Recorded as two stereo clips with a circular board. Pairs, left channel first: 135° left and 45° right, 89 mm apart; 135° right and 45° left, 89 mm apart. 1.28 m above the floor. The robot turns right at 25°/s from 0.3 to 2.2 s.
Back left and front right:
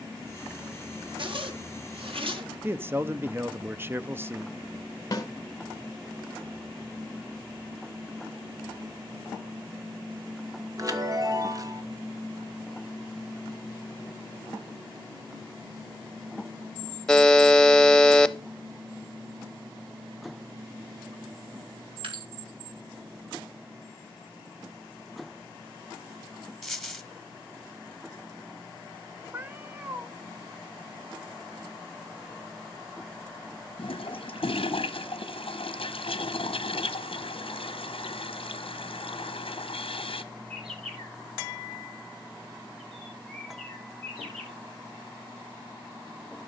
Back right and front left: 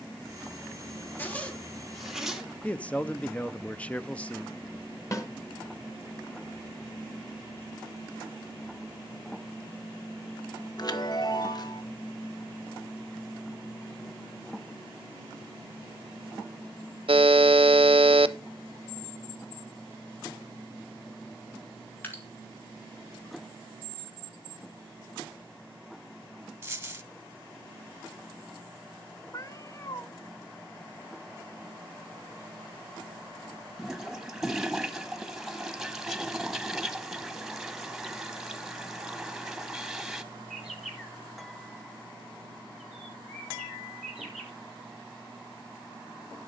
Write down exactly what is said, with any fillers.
He had seldom beheld a more cheerful scene.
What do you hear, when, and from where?
1.2 s a zipper: 65° right, 1.7 m; by 2.4 s 40° right, 1.7 m
2.6 s a man speaking: 75° right, 0.5 m
5.1 s a snare drum: straight behind, 1.9 m
10.8 s a chime: 95° right, 1.3 m
17.1 s a buzzer: 50° left, 0.6 m
22.0 s dripping: 65° right, 3.5 m
26.6 s a dropped coin: 50° left, 1.2 m
29.3 s a cat meowing: 100° right, 0.7 m
33.8 s a toilet flushing: 130° left, 0.8 m
40.5 s a bird: 35° right, 9.5 m